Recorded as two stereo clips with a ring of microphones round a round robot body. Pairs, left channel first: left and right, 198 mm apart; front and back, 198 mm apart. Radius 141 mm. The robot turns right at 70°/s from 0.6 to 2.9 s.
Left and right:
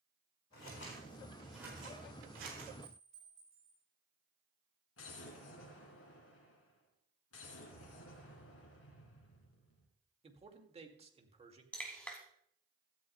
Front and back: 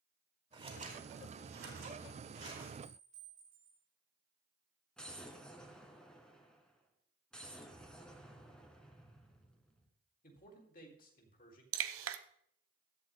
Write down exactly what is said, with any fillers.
Important dates in Persian.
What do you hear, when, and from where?
0.5 s scissors: 115° left, 4 m; by 2.7 s 95° right, 4 m
2.8 s a clink: 145° right, 8 m; by 3.8 s 135° right, 8 m
5.0 s an explosion: 85° left, 2 m
10.2 s a man speaking: 40° right, 2 m
11.7 s dripping: 175° left, 0.7 m